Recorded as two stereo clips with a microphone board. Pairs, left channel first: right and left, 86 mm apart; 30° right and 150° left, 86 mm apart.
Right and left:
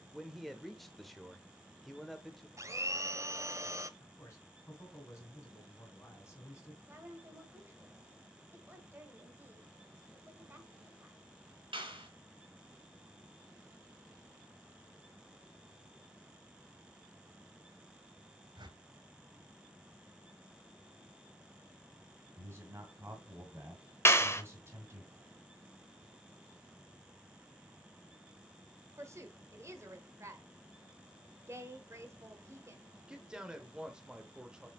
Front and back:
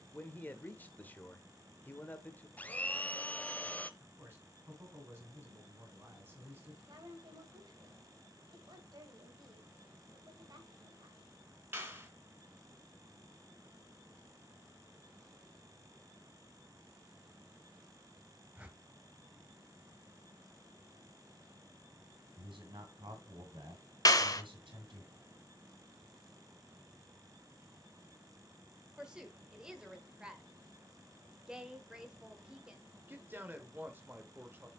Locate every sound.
0.1 s a man speaking: straight ahead, 0.9 m
2.6 s a blender: 40° left, 0.6 m
4.0 s a man speaking: 145° right, 3.5 m
6.9 s a woman speaking: 150° left, 2 m
11.7 s a clap: 90° left, 3 m
18.6 s a whoosh: 75° left, 1.0 m
22.4 s a man speaking: 150° left, 2.5 m
24.1 s a clap: 40° right, 0.8 m
29.0 s a woman speaking: 75° left, 1.1 m
33.1 s a man speaking: 150° left, 1.0 m